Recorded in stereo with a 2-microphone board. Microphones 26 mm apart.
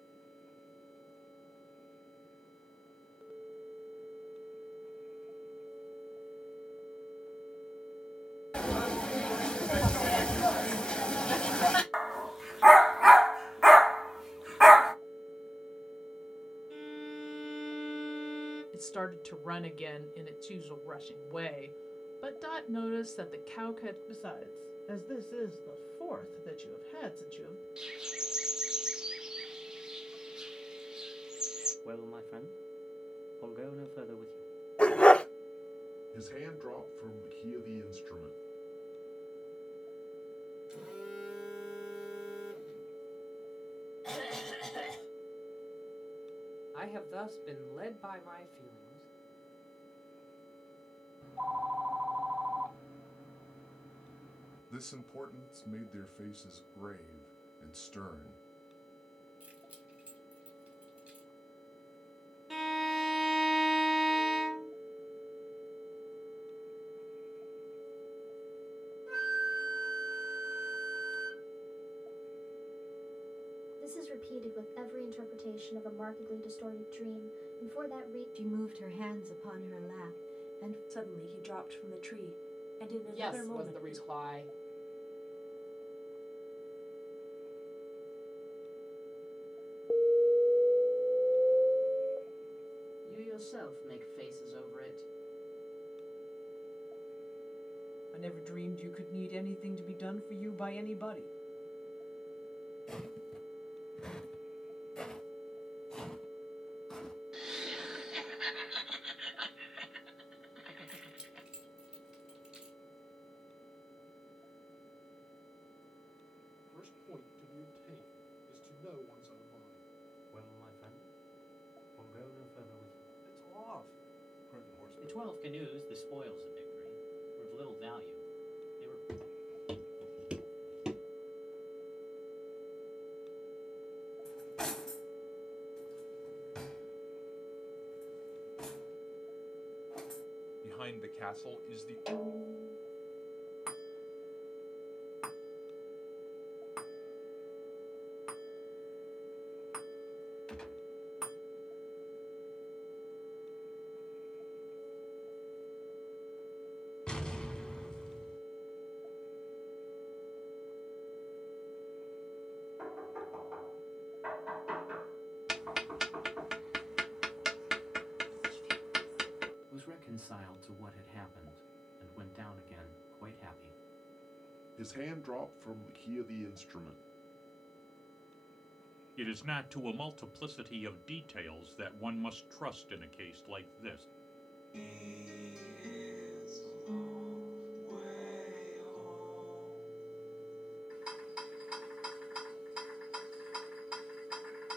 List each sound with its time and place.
8.5 s frying: 30° left (ahead or behind), 0.8 m
11.9 s a dog barking: 10° right (ahead or behind), 0.5 m
16.7 s a violin: 15° right (ahead or behind), 1.3 m
18.7 s a woman speaking: 15° left (ahead or behind), 0.7 m
24.1 s a woman speaking: 25° left (ahead or behind), 0.7 m
27.8 s a bird: 30° right (ahead or behind), 0.5 m
31.9 s a man speaking: 35° right (ahead or behind), 0.7 m
34.8 s a dog barking: 50° left (ahead or behind), 0.6 m
36.1 s a man speaking: 25° right (ahead or behind), 2.5 m
40.7 s a phone buzzing: 25° right (ahead or behind), 1.5 m
44.0 s a cough: 10° left (ahead or behind), 1.0 m
46.7 s a man speaking: 10° right (ahead or behind), 1.1 m
51.2 s a phone ringing: 70° right (ahead or behind), 1.0 m
54.7 s a man speaking: 15° left (ahead or behind), 1.0 m
59.4 s keys jangling: 60° right (ahead or behind), 1.7 m
62.5 s a violin: centre (ahead or behind), 0.6 m
69.1 s a flute: 15° right (ahead or behind), 2 m
73.8 s a woman speaking: 20° right (ahead or behind), 2.5 m
78.3 s a woman speaking: 45° right (ahead or behind), 1.1 m
80.9 s a woman speaking: 5° left (ahead or behind), 1.5 m
83.0 s a woman speaking: 10° right (ahead or behind), 1.3 m
89.9 s an alarm: centre (ahead or behind), 0.6 m
93.0 s a woman speaking: 10° left (ahead or behind), 2 m
98.1 s a woman speaking: 35° left (ahead or behind), 0.7 m
102.9 s footsteps: 15° left (ahead or behind), 1.0 m
107.3 s laughter: 25° right (ahead or behind), 0.7 m
110.9 s keys jangling: 30° right (ahead or behind), 2.5 m
116.7 s a man speaking: 45° right (ahead or behind), 1.7 m
120.3 s a man speaking: 5° left (ahead or behind), 1.9 m
123.2 s a man speaking: 10° left (ahead or behind), 1.4 m
125.0 s a man speaking: 35° right (ahead or behind), 1.3 m
129.1 s footsteps: 20° right (ahead or behind), 2 m; by 131.0 s 15° right (ahead or behind), 1.2 m
134.2 s cutlery clinking: 15° left (ahead or behind), 1.1 m
140.6 s a man speaking: 20° left (ahead or behind), 0.9 m
142.1 s a snare drum: 15° right (ahead or behind), 1.7 m
143.7 s a chime: 20° right (ahead or behind), 1.8 m
150.5 s a gunshot: 25° left (ahead or behind), 0.9 m
157.1 s an explosion: 30° left (ahead or behind), 1.1 m
162.8 s knocking: 30° right (ahead or behind), 1.8 m
165.5 s ticking: 15° right (ahead or behind), 0.6 m
169.7 s a man speaking: 60° right (ahead or behind), 1.4 m
174.8 s a man speaking: 15° right (ahead or behind), 0.8 m
179.2 s a man speaking: 20° right (ahead or behind), 0.6 m
184.7 s a guitar: 25° right (ahead or behind), 2 m
190.9 s a rattle: 40° right (ahead or behind), 2 m